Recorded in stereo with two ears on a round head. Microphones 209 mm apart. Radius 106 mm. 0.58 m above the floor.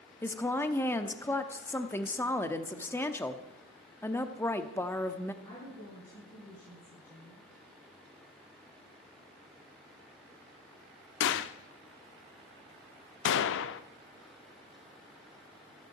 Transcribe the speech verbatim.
His clawing hands clutched something solid and substantial, an upright bar of metal.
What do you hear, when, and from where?
0.2 s a woman speaking: 10° left (ahead or behind), 0.7 m
5.4 s a woman speaking: 15° left (ahead or behind), 9 m
11.2 s a gunshot: 50° left (ahead or behind), 0.5 m